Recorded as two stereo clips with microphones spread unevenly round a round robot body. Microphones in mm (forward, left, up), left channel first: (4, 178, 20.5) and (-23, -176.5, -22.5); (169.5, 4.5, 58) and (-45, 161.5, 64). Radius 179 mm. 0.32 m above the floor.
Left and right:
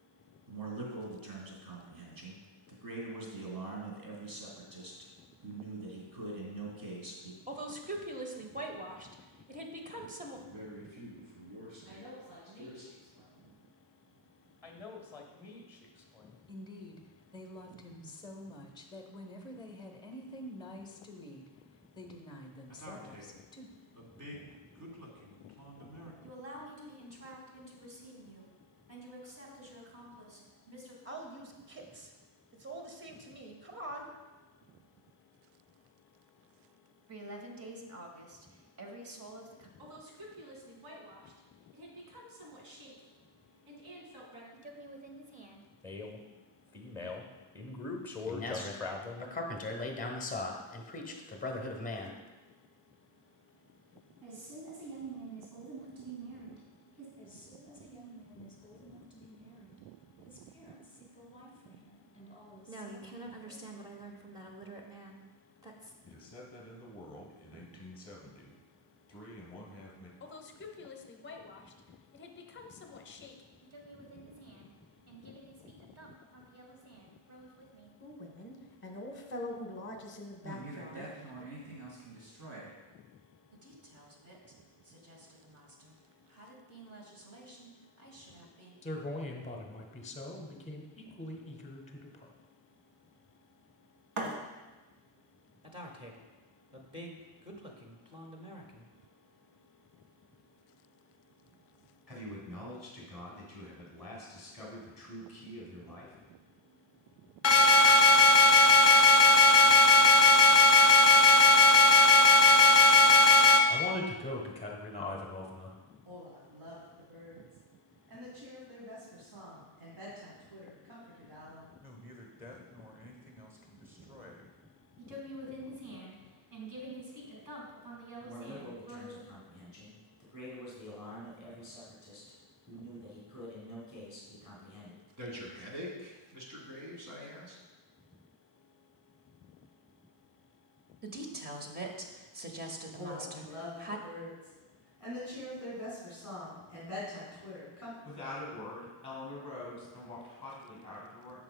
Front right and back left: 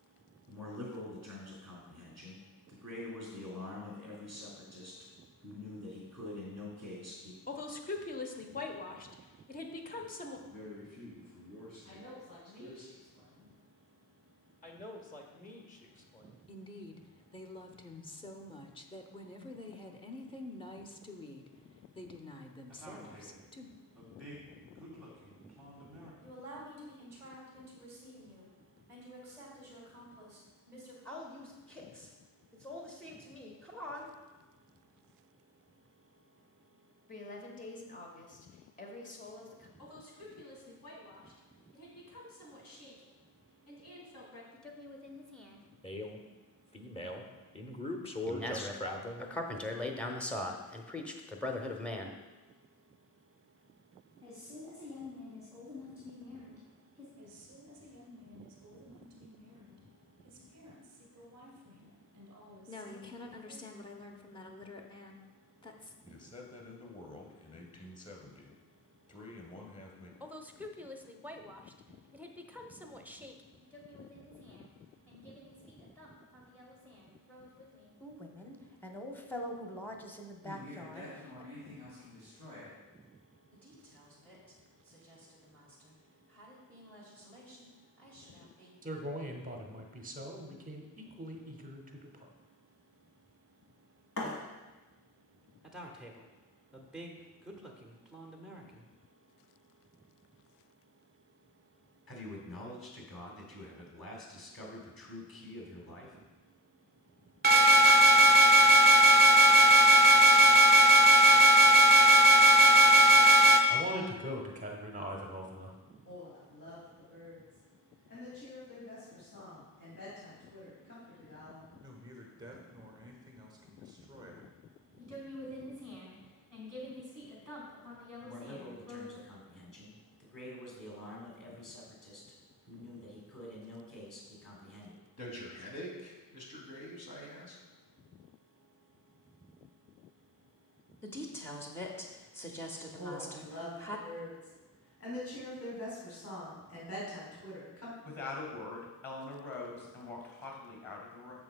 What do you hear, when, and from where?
0.5 s a man speaking: 120° right, 3 m
7.5 s a woman speaking: 55° right, 0.9 m
10.5 s a man speaking: 70° right, 4 m
11.8 s a man speaking: 60° right, 4 m
14.6 s a man speaking: straight ahead, 1.5 m
16.5 s a woman speaking: 5° left, 0.9 m
22.7 s a man speaking: 125° right, 2.5 m
26.2 s a woman speaking: 135° right, 2.5 m
31.1 s a woman speaking: 120° right, 1.1 m
37.1 s a woman speaking: 80° right, 1.2 m
39.8 s a woman speaking: 70° right, 2.5 m
44.5 s a woman speaking: 120° right, 0.9 m
45.8 s a man speaking: 5° right, 1.1 m
48.3 s a man speaking: 40° left, 1.0 m
54.2 s a woman speaking: 115° right, 2.5 m
57.2 s a woman speaking: 170° left, 1.9 m
62.7 s a woman speaking: 60° right, 0.8 m
66.0 s a man speaking: 20° left, 2.5 m
70.2 s a woman speaking: 65° left, 0.9 m
73.6 s a woman speaking: 115° right, 1.8 m
78.0 s a woman speaking: 40° left, 1.2 m
80.4 s a man speaking: 115° right, 2 m
83.5 s a woman speaking: 120° right, 1.6 m
88.8 s a man speaking: 150° left, 1.0 m
94.2 s a thud: 85° right, 1.4 m
95.6 s a man speaking: 130° right, 1.0 m
102.1 s a man speaking: 10° right, 2 m
107.4 s an alarm: 115° left, 1.0 m
113.7 s a man speaking: 155° left, 1.0 m
116.0 s a woman speaking: 80° right, 2.5 m
121.8 s a man speaking: 155° right, 1.2 m
125.0 s a woman speaking: 115° right, 3.5 m
128.2 s a man speaking: 10° right, 2 m
135.2 s a man speaking: 55° right, 2 m
141.0 s a woman speaking: 105° right, 1.0 m
143.0 s a woman speaking: 10° right, 3.5 m
148.1 s a woman speaking: 5° left, 2.5 m